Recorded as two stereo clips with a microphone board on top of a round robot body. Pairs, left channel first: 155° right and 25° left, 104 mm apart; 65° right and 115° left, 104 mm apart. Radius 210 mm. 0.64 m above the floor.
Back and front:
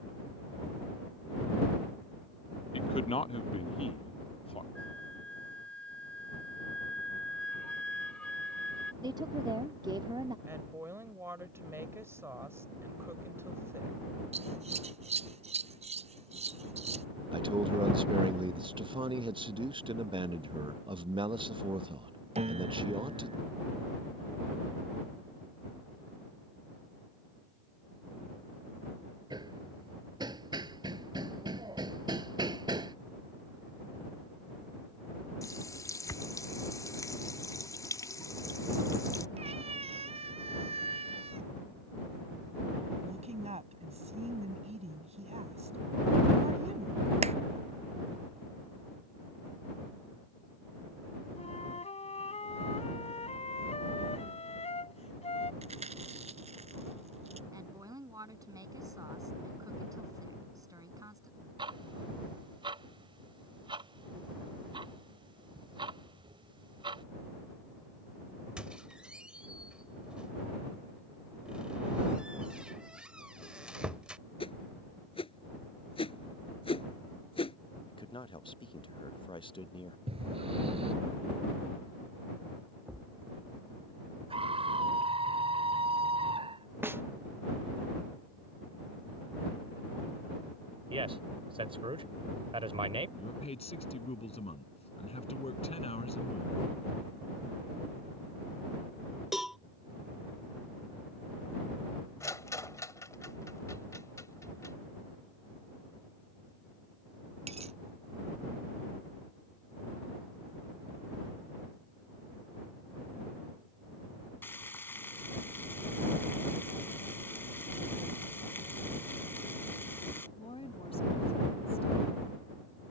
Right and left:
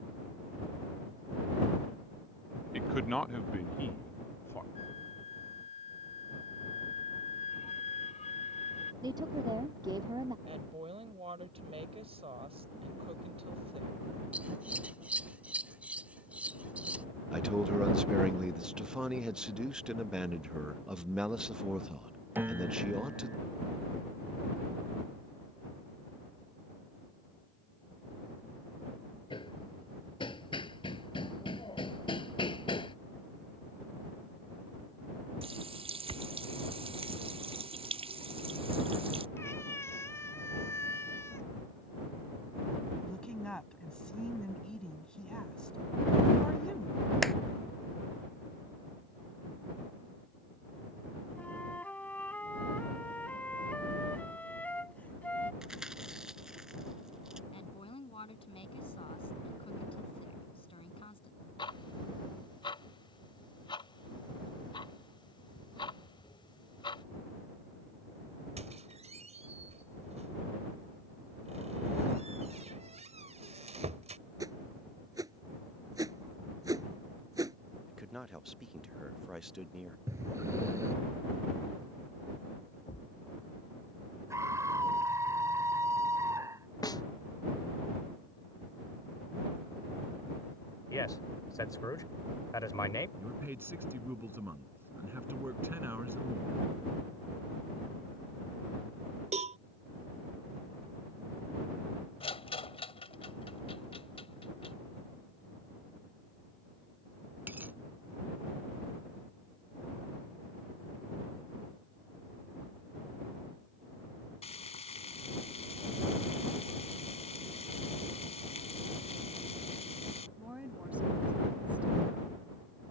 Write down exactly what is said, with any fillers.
It could not have been Ian Clark. They took her there, gave her a knife. Add boiling water to make a sauce and cook until thick. I told her unsparingly that Stefani had seduced and abandoned her of malice aforethought, and that she ought to... Looking up and seeing them eating, he asked, "Who are you?" Add boiling water to make a sauce and cook until thick, stirring constantly. Not help speaking to her, for I stood near. Yes, said Scrooge. That is my name. You are paid sixty rubles a month and have to work ten hours or more. More and more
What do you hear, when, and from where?
2.7 s a man speaking: 160° right; by 4.7 s 135° right
4.8 s a flute: 75° right
9.0 s a woman speaking: 65° left
10.5 s a woman speaking: 90° left
14.3 s scissors: 35° left
17.3 s a man speaking: 35° left
22.4 s a piano: 40° left
29.3 s hammering: 25° right
35.4 s a running tap: 145° left
39.4 s a cat meowing: straight ahead
43.0 s a woman speaking: 15° left
47.2 s a clap: 20° left
51.4 s a flute: 145° right
55.6 s chewing: 30° left
57.5 s a woman speaking: 35° right
61.6 s ticking: 20° right
68.6 s a squeak: 105° left
74.4 s a whoosh: 170° left
77.9 s a man speaking: 160° right
80.1 s breathing: 50° left
82.9 s a thud: 60° right
84.3 s a scream: 50° left
86.8 s a snare drum: 35° right
90.9 s a man speaking: 10° right
93.2 s a man speaking: 175° right
99.3 s a cowbell: 110° left
102.2 s a rattle: 95° right
107.5 s a dropped coin: 40° left
114.4 s frying: 85° right
120.4 s a woman speaking: 170° right